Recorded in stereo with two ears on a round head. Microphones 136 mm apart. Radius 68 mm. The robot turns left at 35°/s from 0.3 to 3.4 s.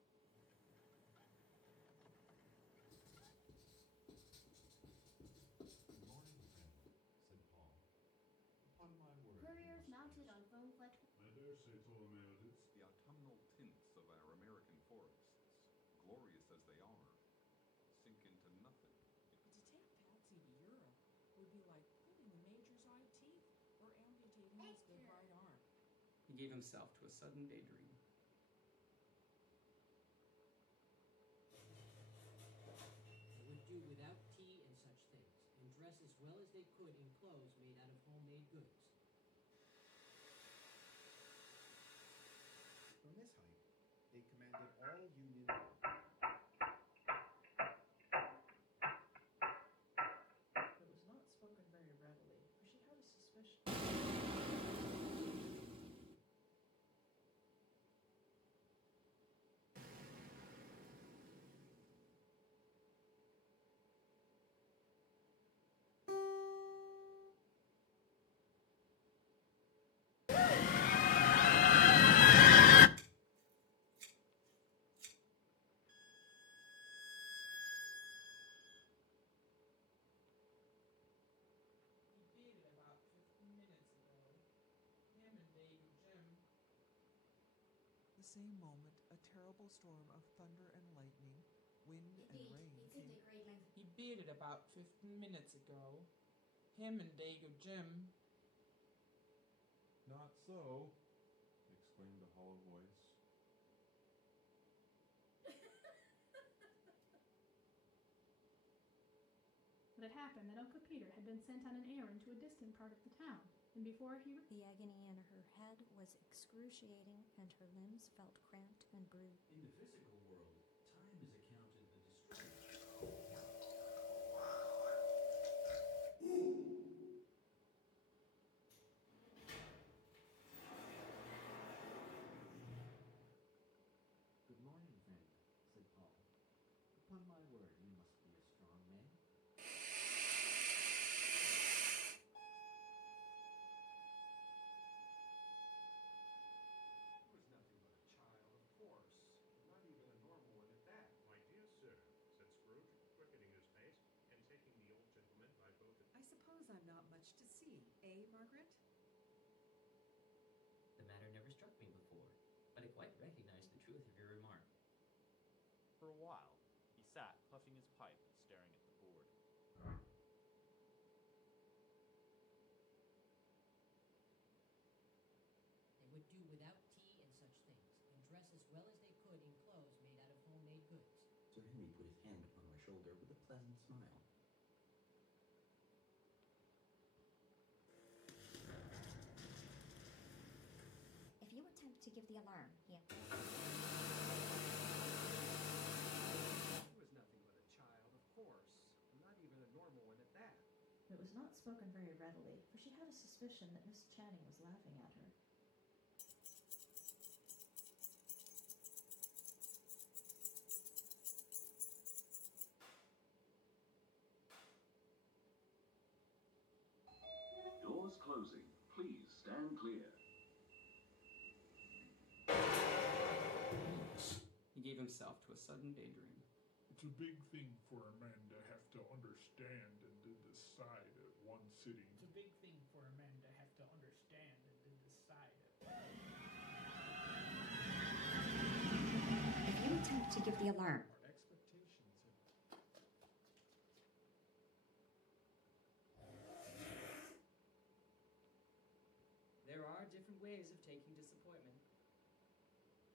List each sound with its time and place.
2.9 s writing: 50° left (ahead or behind), 3 m; by 6.9 s 35° left (ahead or behind), 3 m
5.9 s a man speaking: 55° right (ahead or behind), 4.5 m
9.4 s a woman speaking: 5° right (ahead or behind), 2.5 m
11.2 s a man speaking: 60° left (ahead or behind), 6 m
12.7 s a man speaking: 10° left (ahead or behind), 1.2 m
19.4 s a woman speaking: 50° left (ahead or behind), 1.3 m
24.6 s a child speaking: 65° right (ahead or behind), 2.5 m
26.3 s a man speaking: 60° right (ahead or behind), 1.2 m
31.5 s a squeak: 70° left (ahead or behind), 5.5 m
33.3 s a man speaking: 85° right, 3 m
39.5 s a hair dryer: 15° left (ahead or behind), 1.9 m
43.0 s a man speaking: 60° right (ahead or behind), 1.3 m
44.5 s hammering: 65° right (ahead or behind), 4 m
50.8 s a woman speaking: 20° left (ahead or behind), 3.5 m
53.7 s an explosion: 35° right (ahead or behind), 0.7 m
59.8 s an explosion: 60° right (ahead or behind), 0.8 m
66.1 s a guitar: 70° right (ahead or behind), 1.9 m
70.3 s a scream: 55° left (ahead or behind), 0.5 m
73.0 s scissors: 70° right (ahead or behind), 2 m
75.9 s a violin: 60° right (ahead or behind), 2 m
82.1 s a woman speaking: 50° left (ahead or behind), 6 m
88.2 s a woman speaking: 20° left (ahead or behind), 0.6 m
92.2 s a woman speaking: 40° left (ahead or behind), 6 m
93.8 s a woman speaking: 30° right (ahead or behind), 1.0 m
100.1 s a man speaking: 50° right (ahead or behind), 0.8 m
105.4 s a giggle: 75° right (ahead or behind), 2 m
110.0 s a woman speaking: 5° right (ahead or behind), 1.6 m
114.5 s a woman speaking: 25° left (ahead or behind), 0.6 m
119.5 s a man speaking: 60° left (ahead or behind), 3 m
122.3 s chewing: 55° left (ahead or behind), 1.9 m
126.2 s a shout: 70° left (ahead or behind), 4.5 m
128.7 s a sliding door: 40° left (ahead or behind), 6 m
134.5 s a man speaking: 30° right (ahead or behind), 1.3 m
139.6 s a hiss: 55° right (ahead or behind), 0.5 m
142.3 s a violin: 75° left (ahead or behind), 6 m
147.2 s a man speaking: 15° left (ahead or behind), 4.5 m
151.2 s a man speaking: 75° right (ahead or behind), 3 m
156.1 s a woman speaking: 65° right (ahead or behind), 0.8 m
161.0 s a man speaking: 70° left (ahead or behind), 1.9 m
166.0 s a man speaking: 5° left (ahead or behind), 0.7 m
169.8 s a whoosh: 75° left (ahead or behind), 6 m
176.0 s a man speaking: 55° right (ahead or behind), 1.3 m
181.5 s a man speaking: 75° right (ahead or behind), 2.5 m
187.9 s an explosion: 85° left, 1.6 m
191.4 s a woman speaking: 25° left (ahead or behind), 1.3 m
193.1 s a hair dryer: 80° left, 2.0 m
196.9 s a man speaking: 75° right (ahead or behind), 1.0 m
201.1 s a woman speaking: 20° right (ahead or behind), 1.3 m
206.2 s keys jangling: 80° left, 0.7 m
212.8 s a gunshot: 5° left (ahead or behind), 3 m
217.1 s a sliding door: 65° right (ahead or behind), 1.0 m
222.5 s a drill: 45° left (ahead or behind), 4.5 m
224.8 s a man speaking: 35° right (ahead or behind), 1.2 m
226.9 s a man speaking: 35° left (ahead or behind), 1.7 m
232.1 s a man speaking: 75° right (ahead or behind), 2.5 m
235.8 s a scream: 50° right (ahead or behind), 1.2 m
239.7 s a woman speaking: 60° right (ahead or behind), 1.0 m
241.1 s a man speaking: 60° left (ahead or behind), 1.0 m
242.5 s running footsteps: 55° right (ahead or behind), 2.5 m; by 244.1 s 70° right (ahead or behind), 3 m
246.1 s a zipper: 45° left (ahead or behind), 7.5 m
249.6 s a man speaking: 55° left (ahead or behind), 1.5 m